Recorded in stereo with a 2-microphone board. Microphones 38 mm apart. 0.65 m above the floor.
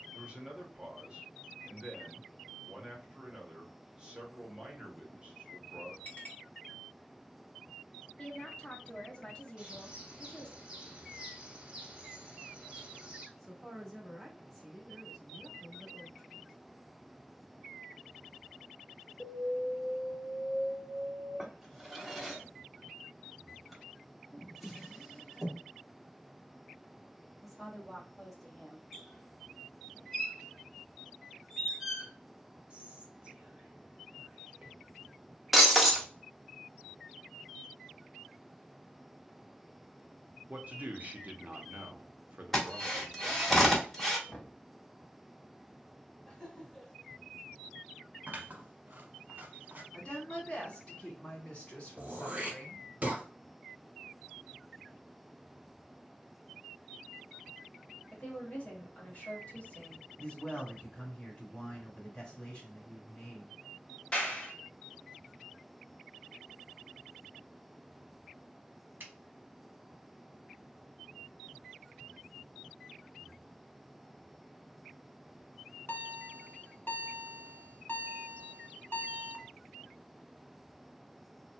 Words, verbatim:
There was another pause, and then, one after another, several minor witnesses were brought up. He did not talk to her as much as usual, and kissed her. So far as ever I can see, there is nothing but oak trees. His father walked close to him. What to do she did not know, for the brother. I've done my best to keep my mistress from suffering. If they were missing on a short Tuesday. It is well that you come here to whine over the desolation that you have made.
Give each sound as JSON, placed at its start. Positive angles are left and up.
{"t": 0.1, "sound": "a man speaking", "side_deg": -25, "distance_m": 1.0}
{"t": 6.0, "sound": "a clink", "side_deg": 35, "distance_m": 1.6}
{"t": 8.2, "sound": "a woman speaking", "side_deg": 30, "distance_m": 0.8}
{"t": 9.6, "sound": "a bird", "side_deg": -25, "distance_m": 1.2}
{"t": 13.4, "sound": "a woman speaking", "side_deg": 0, "distance_m": 1.1}
{"t": 19.2, "sound": "an alarm", "side_deg": 20, "distance_m": 0.7}
{"t": 21.4, "sound": "a drawer", "side_deg": 0, "distance_m": 0.6}
{"t": 27.4, "sound": "a woman speaking", "side_deg": 0, "distance_m": 0.7}
{"t": 28.9, "sound": "a squeak", "side_deg": 0, "distance_m": 1.0}
{"t": 32.7, "sound": "whispering", "side_deg": -25, "distance_m": 0.9}
{"t": 35.5, "sound": "breaking glass", "side_deg": -5, "distance_m": 0.6}
{"t": 40.5, "sound": "a man speaking", "side_deg": -40, "distance_m": 0.6}
{"t": 42.5, "sound": "a drill", "side_deg": 5, "distance_m": 1.0}
{"t": 44.3, "sound": "knocking", "side_deg": 30, "distance_m": 0.7}
{"t": 46.3, "sound": "laughter", "side_deg": 20, "distance_m": 1.3}
{"t": 48.3, "sound": "scissors", "side_deg": -55, "distance_m": 0.8}
{"t": 49.9, "sound": "a woman speaking", "side_deg": 30, "distance_m": 1.9}
{"t": 52.0, "sound": "throat clearing", "side_deg": -40, "distance_m": 1.0}
{"t": 58.1, "sound": "a woman speaking", "side_deg": 40, "distance_m": 1.3}
{"t": 60.2, "sound": "a man speaking", "side_deg": 25, "distance_m": 1.6}
{"t": 64.1, "sound": "a clap", "side_deg": 30, "distance_m": 0.8}
{"t": 69.0, "sound": "a finger snap", "side_deg": -55, "distance_m": 0.9}
{"t": 75.4, "sound": "a bell", "side_deg": 55, "distance_m": 0.9}